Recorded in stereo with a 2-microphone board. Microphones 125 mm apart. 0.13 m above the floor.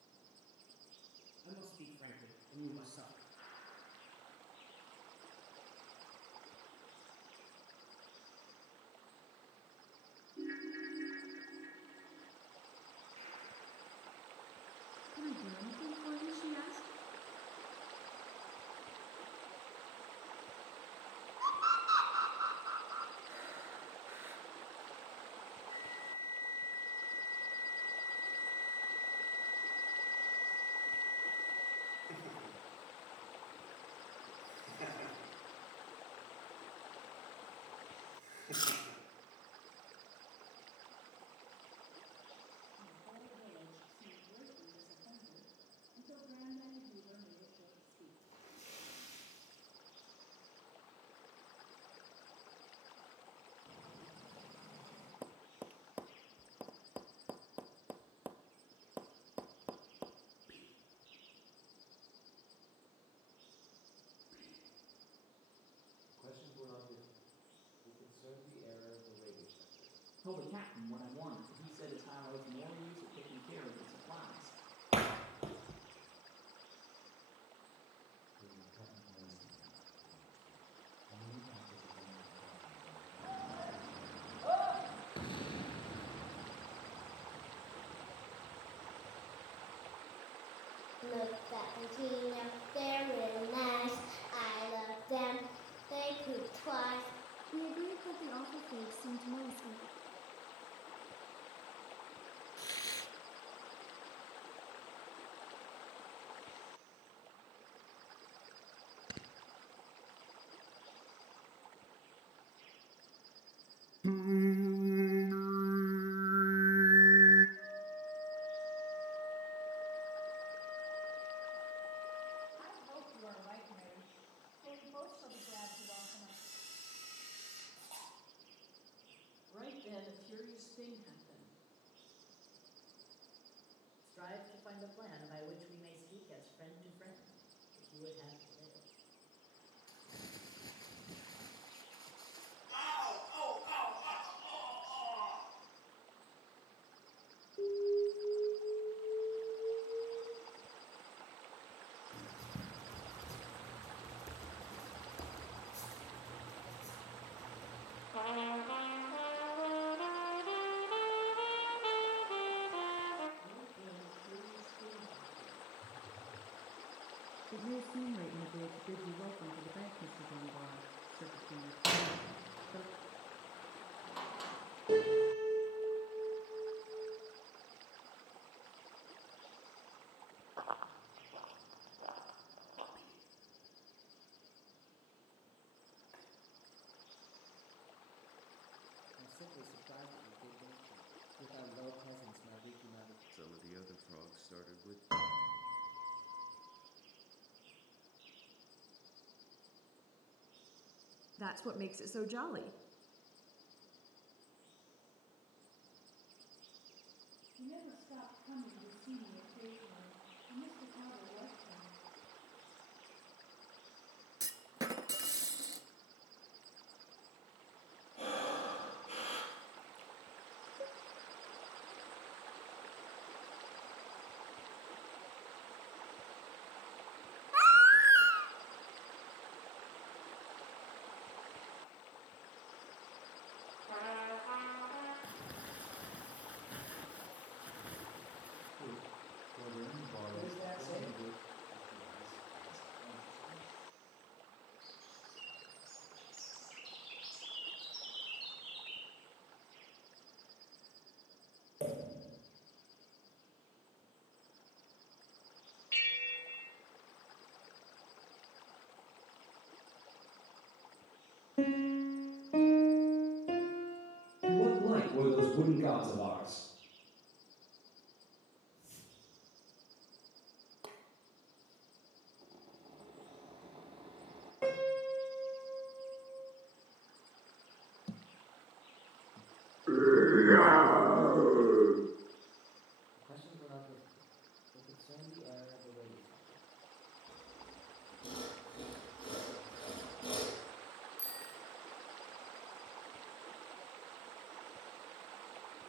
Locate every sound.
1.4 s a man speaking: 50° right (ahead or behind), 3 m; by 3.3 s 30° right (ahead or behind), 2.5 m
3.4 s a gunshot: 10° left (ahead or behind), 6.5 m
10.4 s a ringtone: 25° right (ahead or behind), 0.9 m
13.2 s a gunshot: 55° right (ahead or behind), 1.7 m
15.1 s a woman speaking: 30° right (ahead or behind), 1.7 m
21.4 s a scream: 25° right (ahead or behind), 2.0 m
23.3 s breathing: 15° right (ahead or behind), 1.8 m
25.7 s a flute: 40° left (ahead or behind), 6 m
32.1 s laughter: 75° right (ahead or behind), 7 m
38.5 s chewing: 35° left (ahead or behind), 1.6 m
42.8 s a woman speaking: 75° right (ahead or behind), 5.5 m
48.2 s a splash: 65° left (ahead or behind), 4 m
53.7 s boiling: 20° left (ahead or behind), 4.5 m
55.2 s tapping: 15° right (ahead or behind), 0.7 m
60.5 s whispering: 20° left (ahead or behind), 1.1 m
64.3 s whispering: 20° right (ahead or behind), 6.5 m
66.1 s a man speaking: 40° left (ahead or behind), 6.5 m
70.2 s a man speaking: 20° right (ahead or behind), 5 m
74.9 s a door slam: 60° right (ahead or behind), 2 m
78.4 s a man speaking: 25° right (ahead or behind), 7 m
83.2 s a shout: 25° right (ahead or behind), 5 m
85.2 s an explosion: 40° left (ahead or behind), 1.7 m
91.0 s singing: 30° left (ahead or behind), 3.5 m
97.5 s a woman speaking: 35° left (ahead or behind), 1.2 m
102.6 s a hiss: 30° left (ahead or behind), 0.6 m
109.1 s snoring: 35° right (ahead or behind), 0.8 m
114.0 s singing: 35° right (ahead or behind), 0.9 m
117.6 s a flute: 15° left (ahead or behind), 1.5 m
122.6 s a woman speaking: 5° left (ahead or behind), 8 m
125.3 s a camera shutter: 60° right (ahead or behind), 5 m
129.5 s a woman speaking: centre (ahead or behind), 7 m
134.0 s a man speaking: centre (ahead or behind), 8.5 m
139.9 s crumpling: 30° left (ahead or behind), 1.5 m
142.7 s a shout: 30° left (ahead or behind), 3.5 m
147.6 s an alarm: 80° left, 8 m
152.1 s writing: 65° left (ahead or behind), 3.5 m
158.1 s a trumpet: 50° left (ahead or behind), 1.5 m
163.4 s a woman speaking: 65° left (ahead or behind), 4 m
165.8 s a phone buzzing: 60° right (ahead or behind), 5.5 m
167.5 s a woman speaking: 15° left (ahead or behind), 1.7 m
171.8 s a door slam: centre (ahead or behind), 3.5 m
174.9 s a piano: 40° right (ahead or behind), 3.5 m
180.6 s running footsteps: 30° right (ahead or behind), 0.9 m; by 182.8 s 75° right (ahead or behind), 3 m
182.9 s whispering: 20° right (ahead or behind), 1.6 m
186.1 s boiling: 25° left (ahead or behind), 7.5 m
189.2 s a man speaking: 50° left (ahead or behind), 2.5 m
193.3 s a man speaking: 5° right (ahead or behind), 1.5 m
195.1 s a piano: 30° right (ahead or behind), 1.8 m
201.4 s a woman speaking: 20° right (ahead or behind), 1.2 m
207.6 s a woman speaking: 75° right (ahead or behind), 4.5 m
214.4 s a clunk: 30° right (ahead or behind), 0.7 m
218.2 s breathing: 60° left (ahead or behind), 2.5 m
220.8 s a cowbell: 60° right (ahead or behind), 1.2 m
227.5 s a baby crying: 20° right (ahead or behind), 1.0 m
233.9 s a trumpet: 75° left (ahead or behind), 8 m
235.2 s crumpling: 10° right (ahead or behind), 1.3 m
238.8 s a man speaking: 40° left (ahead or behind), 4.5 m
240.3 s a man speaking: 70° left (ahead or behind), 6.5 m
244.8 s a bird: centre (ahead or behind), 6 m
251.8 s a pop: 65° right (ahead or behind), 3 m
255.9 s a bell: 20° left (ahead or behind), 0.6 m
261.6 s a piano: 65° left (ahead or behind), 2.5 m
264.5 s a man speaking: 75° left (ahead or behind), 6.5 m
268.7 s a whoosh: 65° left (ahead or behind), 7 m
270.8 s boiling: 45° right (ahead or behind), 2 m
274.6 s a piano: 10° left (ahead or behind), 3.5 m
278.1 s a thud: 55° left (ahead or behind), 0.8 m
279.9 s a scream: 25° right (ahead or behind), 1.5 m
283.2 s a man speaking: 10° left (ahead or behind), 5 m
287.3 s sawing: 40° left (ahead or behind), 3.5 m
291.2 s a bicycle bell: 60° left (ahead or behind), 4 m